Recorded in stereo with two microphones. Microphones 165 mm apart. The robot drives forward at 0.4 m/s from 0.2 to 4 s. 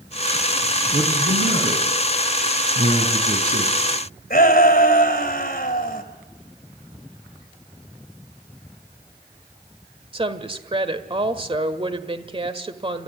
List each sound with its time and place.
0.9 s a man speaking: 70° right (ahead or behind), 4 m; by 3.8 s 80° right, 4 m
4.3 s a shout: 60° left (ahead or behind), 3 m
10.1 s a woman speaking: 35° right (ahead or behind), 1.5 m